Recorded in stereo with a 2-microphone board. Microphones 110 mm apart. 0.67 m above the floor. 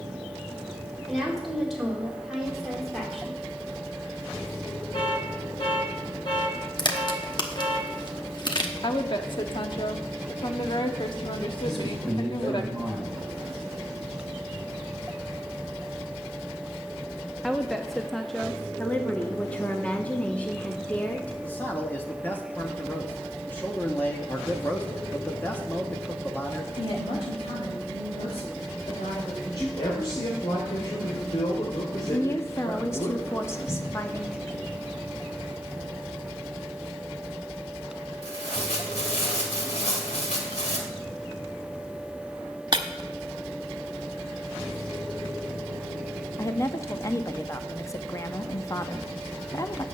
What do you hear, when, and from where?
1.1 s a woman speaking: centre (ahead or behind), 2.0 m
4.9 s an alarm: 45° left (ahead or behind), 3 m
6.8 s a crack: 45° left (ahead or behind), 1.0 m
8.8 s a woman speaking: 45° left (ahead or behind), 0.9 m
11.6 s a man speaking: centre (ahead or behind), 3.5 m
17.4 s a woman speaking: centre (ahead or behind), 0.5 m
18.8 s a woman speaking: 15° left (ahead or behind), 0.8 m
21.4 s a man speaking: 20° left (ahead or behind), 0.9 m
26.8 s a woman speaking: 65° left (ahead or behind), 3.5 m
29.4 s a man speaking: 40° left (ahead or behind), 2.5 m
32.1 s a woman speaking: 25° left (ahead or behind), 0.8 m
33.7 s a cupboard door: 70° left (ahead or behind), 3.5 m
38.2 s tearing paper: 80° left, 2 m
42.7 s breaking glass: 40° right (ahead or behind), 0.8 m
46.4 s a woman speaking: 30° left (ahead or behind), 0.5 m